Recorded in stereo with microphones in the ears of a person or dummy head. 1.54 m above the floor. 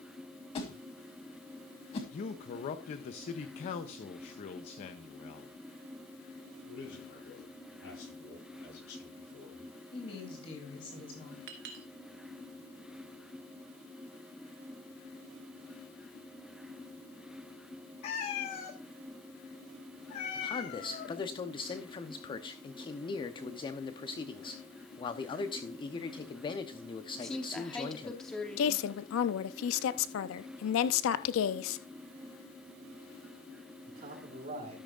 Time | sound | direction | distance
0.6 | a whoosh | 35° left (ahead or behind) | 1.9 m
2.1 | a man speaking | 35° left (ahead or behind) | 0.7 m
6.7 | a man speaking | 80° left | 7 m
9.9 | a woman speaking | 35° left (ahead or behind) | 3 m
11.5 | a clink | 50° right (ahead or behind) | 1.3 m
18.0 | a cat meowing | 35° left (ahead or behind) | 1.0 m
20.4 | a man speaking | 30° left (ahead or behind) | 0.8 m
27.1 | a woman speaking | 5° left (ahead or behind) | 1.8 m
28.6 | a woman speaking | 80° left | 0.8 m
33.9 | a man speaking | 40° right (ahead or behind) | 2.0 m